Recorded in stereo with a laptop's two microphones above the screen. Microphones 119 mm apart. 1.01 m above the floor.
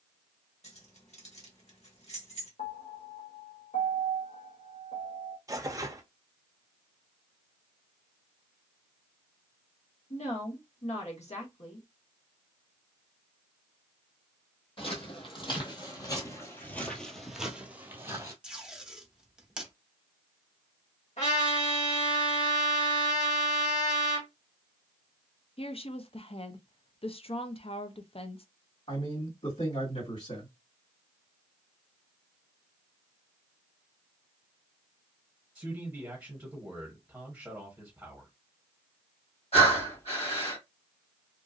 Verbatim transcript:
No, not exactly. Here she was the head, the strong tower of defense. I mean, the thing I've never said. Suiting the action to the word, Tom shut off his power.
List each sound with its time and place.
0.6 s keys jangling: 65° left (ahead or behind), 1.4 m
2.6 s a piano: 85° left, 0.5 m
5.5 s tearing paper: 30° right (ahead or behind), 0.6 m
10.1 s a woman speaking: 65° left (ahead or behind), 1.4 m
14.8 s footsteps: 50° left (ahead or behind), 1.6 m; by 18.3 s 25° right (ahead or behind), 1.2 m
18.4 s tape being pulled: 5° right (ahead or behind), 0.7 m
21.2 s a trumpet: 75° left (ahead or behind), 1.9 m
25.6 s a woman speaking: 55° left (ahead or behind), 0.5 m
28.9 s a man speaking: 70° left (ahead or behind), 2 m
35.5 s a man speaking: 15° right (ahead or behind), 1.2 m
39.5 s breathing: 60° left (ahead or behind), 2 m